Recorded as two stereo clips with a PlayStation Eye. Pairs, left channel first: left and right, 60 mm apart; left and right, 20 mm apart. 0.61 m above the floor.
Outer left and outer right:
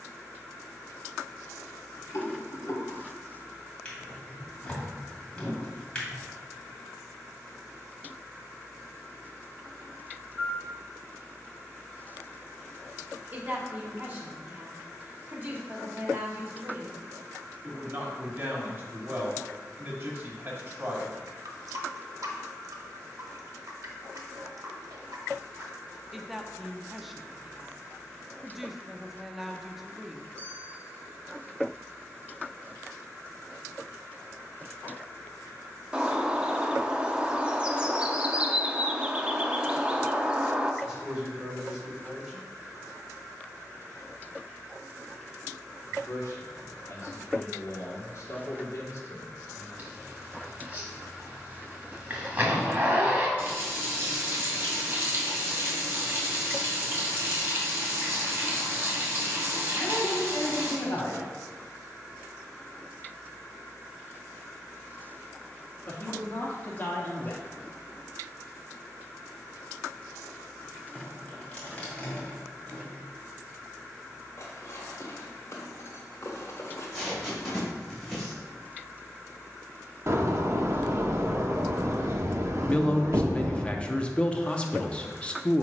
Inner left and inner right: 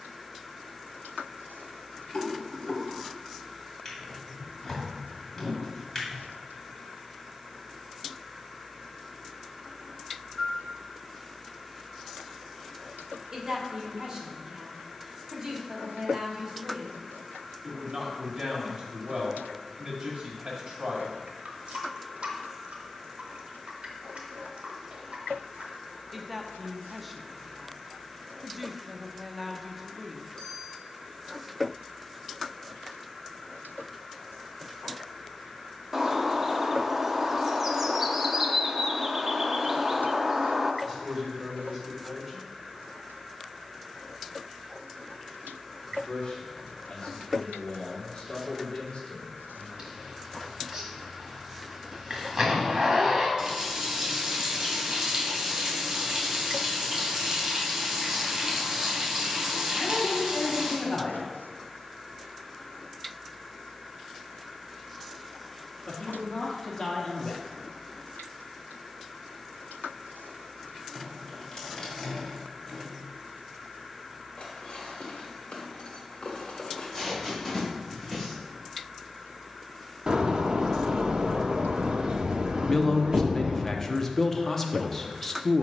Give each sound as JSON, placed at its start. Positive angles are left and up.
{"t": 2.1, "sound": "a rattle", "side_deg": 60, "distance_m": 1.4}
{"t": 3.9, "sound": "a drawer", "side_deg": 15, "distance_m": 2.0}
{"t": 5.3, "sound": "a whoosh", "side_deg": -35, "distance_m": 2.5}
{"t": 10.4, "sound": "a piano", "side_deg": -15, "distance_m": 2.5}
{"t": 13.3, "sound": "a woman speaking", "side_deg": -30, "distance_m": 1.4}
{"t": 17.6, "sound": "a man speaking", "side_deg": -40, "distance_m": 1.5}
{"t": 21.3, "sound": "a running tap", "side_deg": -75, "distance_m": 1.1}
{"t": 26.1, "sound": "a woman speaking", "side_deg": -5, "distance_m": 0.6}
{"t": 30.4, "sound": "a bell", "side_deg": 20, "distance_m": 0.9}
{"t": 35.9, "sound": "a bird", "side_deg": -15, "distance_m": 0.5}
{"t": 40.8, "sound": "a man speaking", "side_deg": -10, "distance_m": 2.5}
{"t": 45.9, "sound": "a man speaking", "side_deg": 55, "distance_m": 1.6}
{"t": 49.8, "sound": "a zipper", "side_deg": -25, "distance_m": 1.5}
{"t": 53.4, "sound": "a running tap", "side_deg": -30, "distance_m": 2.5}
{"t": 59.8, "sound": "a woman speaking", "side_deg": 60, "distance_m": 2.0}
{"t": 65.9, "sound": "a man speaking", "side_deg": 35, "distance_m": 1.0}
{"t": 71.0, "sound": "dripping", "side_deg": 20, "distance_m": 2.0}
{"t": 74.4, "sound": "dishes clattering", "side_deg": 55, "distance_m": 1.5}
{"t": 76.6, "sound": "tape being pulled", "side_deg": 0, "distance_m": 3.0}
{"t": 80.1, "sound": "a door slam", "side_deg": -50, "distance_m": 0.7}
{"t": 82.7, "sound": "a man speaking", "side_deg": 20, "distance_m": 0.6}